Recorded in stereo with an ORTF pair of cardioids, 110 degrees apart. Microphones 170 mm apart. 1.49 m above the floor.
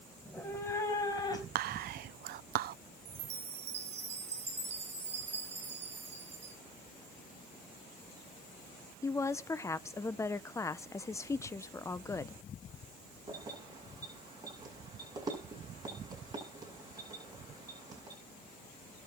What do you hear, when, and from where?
0.2 s a cat meowing: 10° left, 4 m; by 1.4 s 25° left, 4.5 m
1.6 s whispering: 65° right, 0.7 m
3.0 s a chime: 35° right, 7.5 m
9.0 s a woman speaking: 20° left, 0.8 m
13.3 s keys jangling: 20° right, 8.5 m